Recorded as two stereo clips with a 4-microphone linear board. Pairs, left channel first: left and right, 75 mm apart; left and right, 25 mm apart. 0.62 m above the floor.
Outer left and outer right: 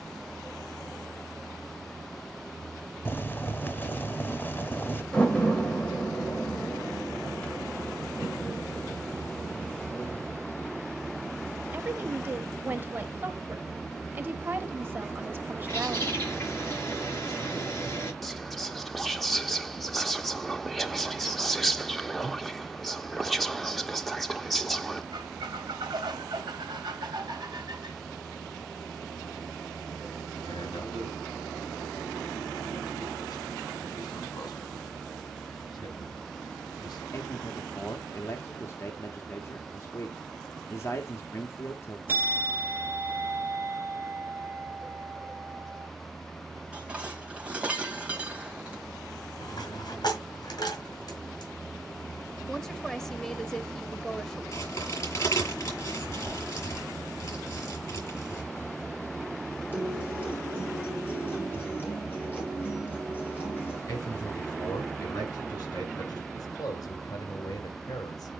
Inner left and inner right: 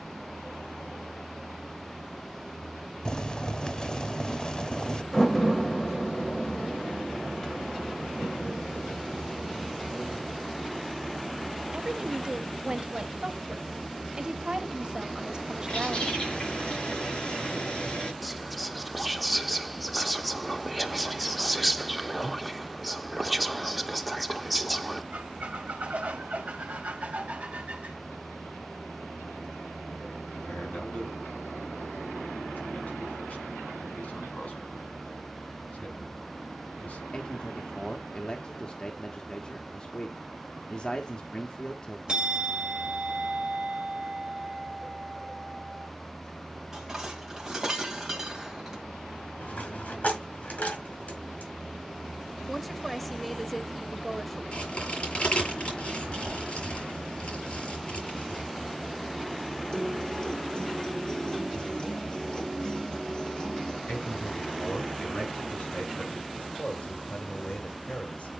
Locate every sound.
3.0 s boiling: 25° left (ahead or behind), 0.7 m
5.1 s a door slam: 20° left (ahead or behind), 2.0 m
11.7 s a woman speaking: 30° right (ahead or behind), 1.2 m
15.7 s a bird: 40° left (ahead or behind), 6 m
18.2 s whispering: centre (ahead or behind), 0.6 m
25.1 s a squeak: 70° right (ahead or behind), 1.7 m
30.4 s a man speaking: 65° left (ahead or behind), 7.5 m
37.1 s a man speaking: 35° left (ahead or behind), 1.3 m
42.1 s a bell: 30° right (ahead or behind), 2.5 m
46.7 s dishes clattering: 15° right (ahead or behind), 2.5 m
49.4 s a dropped coin: 65° left (ahead or behind), 4 m
52.5 s a woman speaking: centre (ahead or behind), 0.8 m
54.5 s a crack: 45° left (ahead or behind), 8 m
59.7 s a guitar: 30° left (ahead or behind), 5 m
63.9 s a man speaking: 55° left (ahead or behind), 6.5 m
66.3 s a man speaking: 55° left (ahead or behind), 2.5 m